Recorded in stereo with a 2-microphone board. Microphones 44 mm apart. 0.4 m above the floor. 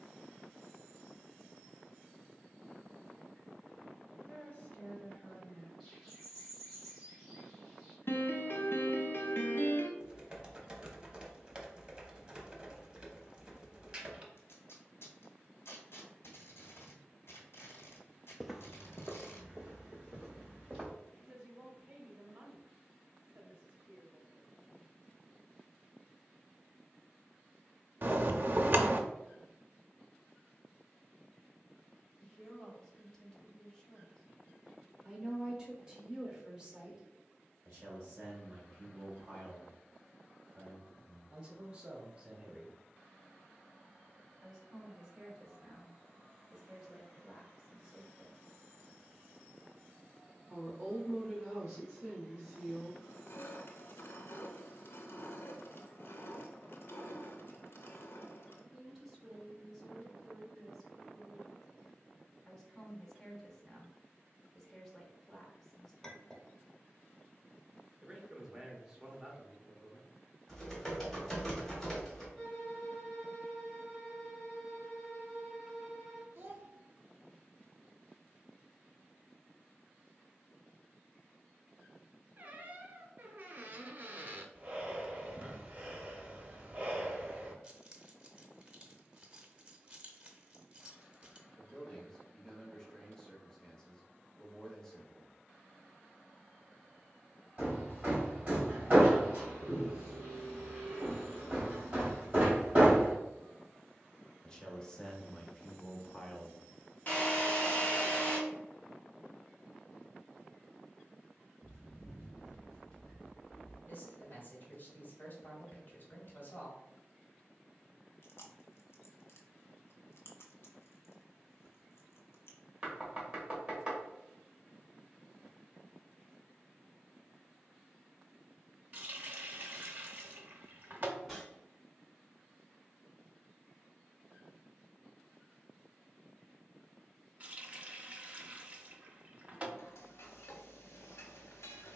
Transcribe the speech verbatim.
I know I took to you at first sight. I shall ascend my funeral pile. Pile? No. I suppose so, said Harry. I was combing his hair just now. His hair's like flax and so thick. Our old moated house at Sandyseal. Began to sway in the sort of furry mist that followed it. I was combing his hair just now. His hair's like flax and so thick. The greatcoat he's wearing swung about a little before moving. The buildings, begun under strange circumstances, were more than simple. I shall ascend my funeral pile. This is the message which these first marble pictures bring to us all.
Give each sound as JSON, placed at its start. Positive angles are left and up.
{"t": 4.3, "sound": "a woman speaking", "side_deg": 25, "distance_m": 1.6}
{"t": 5.8, "sound": "a bird", "side_deg": -5, "distance_m": 1.5}
{"t": 8.1, "sound": "a piano", "side_deg": 55, "distance_m": 0.6}
{"t": 10.0, "sound": "typing on a keyboard", "side_deg": -20, "distance_m": 0.8}
{"t": 14.4, "sound": "tape being pulled", "side_deg": 60, "distance_m": 1.2}
{"t": 18.4, "sound": "footsteps", "side_deg": 0, "distance_m": 0.5}
{"t": 21.2, "sound": "a woman speaking", "side_deg": -25, "distance_m": 0.9}
{"t": 28.0, "sound": "a bell", "side_deg": -50, "distance_m": 0.5}
{"t": 32.2, "sound": "a woman speaking", "side_deg": 10, "distance_m": 1.0}
{"t": 35.0, "sound": "a woman speaking", "side_deg": -20, "distance_m": 1.0}
{"t": 37.6, "sound": "a man speaking", "side_deg": -25, "distance_m": 1.3}
{"t": 41.3, "sound": "a man speaking", "side_deg": -25, "distance_m": 1.1}
{"t": 44.4, "sound": "a woman speaking", "side_deg": -15, "distance_m": 1.7}
{"t": 50.5, "sound": "a woman speaking", "side_deg": -15, "distance_m": 1.9}
{"t": 53.0, "sound": "crushing", "side_deg": 60, "distance_m": 0.6}
{"t": 58.7, "sound": "a woman speaking", "side_deg": 0, "distance_m": 1.5}
{"t": 62.5, "sound": "a woman speaking", "side_deg": 5, "distance_m": 1.2}
{"t": 66.0, "sound": "a clink", "side_deg": 10, "distance_m": 0.7}
{"t": 68.0, "sound": "a man speaking", "side_deg": -15, "distance_m": 0.8}
{"t": 70.5, "sound": "typing on a keyboard", "side_deg": 5, "distance_m": 1.7}
{"t": 72.4, "sound": "a violin", "side_deg": 5, "distance_m": 1.5}
{"t": 76.3, "sound": "a child speaking", "side_deg": -50, "distance_m": 0.8}
{"t": 82.4, "sound": "a squeak", "side_deg": -40, "distance_m": 0.5}
{"t": 84.5, "sound": "breathing", "side_deg": -30, "distance_m": 0.8}
{"t": 87.6, "sound": "keys jangling", "side_deg": -20, "distance_m": 0.7}
{"t": 91.6, "sound": "a man speaking", "side_deg": 10, "distance_m": 1.2}
{"t": 97.6, "sound": "hammering", "side_deg": -25, "distance_m": 1.9}
{"t": 104.4, "sound": "a man speaking", "side_deg": 15, "distance_m": 0.8}
{"t": 107.1, "sound": "a drill", "side_deg": 30, "distance_m": 1.7}
{"t": 111.6, "sound": "footsteps", "side_deg": 5, "distance_m": 1.3}
{"t": 113.9, "sound": "a man speaking", "side_deg": 40, "distance_m": 1.6}
{"t": 118.2, "sound": "chewing", "side_deg": 60, "distance_m": 0.7}
{"t": 122.8, "sound": "knocking", "side_deg": -25, "distance_m": 1.5}
{"t": 128.9, "sound": "a running tap", "side_deg": -45, "distance_m": 0.7}
{"t": 131.2, "sound": "a whoosh", "side_deg": -5, "distance_m": 1.9}
{"t": 137.4, "sound": "a running tap", "side_deg": -30, "distance_m": 0.5}
{"t": 139.8, "sound": "frying", "side_deg": 70, "distance_m": 0.8}